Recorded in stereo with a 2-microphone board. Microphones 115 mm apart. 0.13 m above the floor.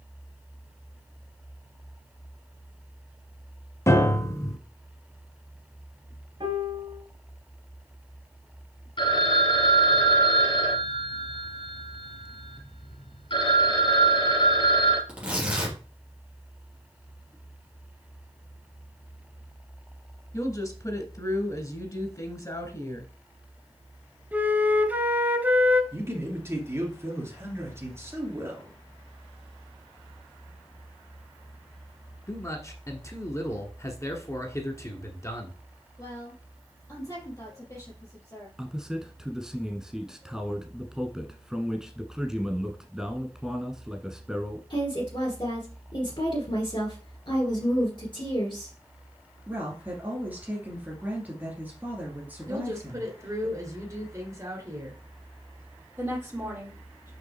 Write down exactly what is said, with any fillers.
You'll just put it through as you do things out here. You can imitate the old fellow's handwriting so well. Too much and too little has therefore hitherto been done. Well, on second thoughts, a bishop was observed. Opposite to the singing seats towered the pulpit, from which the clergyman looked down upon us like a sparrow. Hence it was that, in spite of myself, I was moved to tears. Ralph had always taken for granted that his father would survive him. You'll just put it through as you do things out here. The next morning,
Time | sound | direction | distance
3.9 | a piano | 30° left (ahead or behind) | 0.9 m
6.4 | a piano | 50° right (ahead or behind) | 1.9 m
9.0 | a phone ringing | 50° left (ahead or behind) | 1.5 m
15.1 | tearing paper | 10° right (ahead or behind) | 3.5 m
20.3 | a woman speaking | 30° left (ahead or behind) | 1.4 m
24.3 | a flute | 15° right (ahead or behind) | 0.6 m
25.9 | a man speaking | 25° right (ahead or behind) | 2.5 m
32.3 | a man speaking | 30° left (ahead or behind) | 1.3 m
36.0 | a woman speaking | 30° left (ahead or behind) | 4.5 m
38.6 | a man speaking | 5° right (ahead or behind) | 1.2 m
44.7 | a woman speaking | 45° left (ahead or behind) | 2 m
49.5 | a woman speaking | 15° right (ahead or behind) | 1.9 m
52.5 | a woman speaking | 30° right (ahead or behind) | 1.9 m
56.0 | a woman speaking | 20° right (ahead or behind) | 5 m